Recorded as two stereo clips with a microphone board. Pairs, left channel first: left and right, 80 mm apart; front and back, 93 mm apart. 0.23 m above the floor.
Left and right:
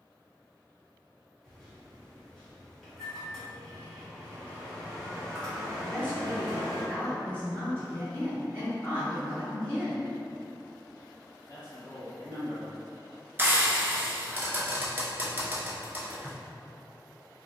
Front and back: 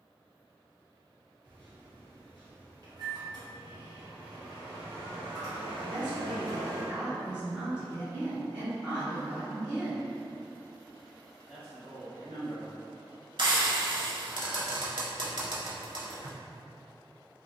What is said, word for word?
That's great. Al is not to get in, and I would let him in. That's the goal. Remember.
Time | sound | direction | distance
1.4 | a microwave | 175° left | 1.4 m
5.8 | a woman speaking | 135° left | 1.3 m
11.5 | a man speaking | 100° left | 1.5 m
13.4 | frying | 150° right | 0.5 m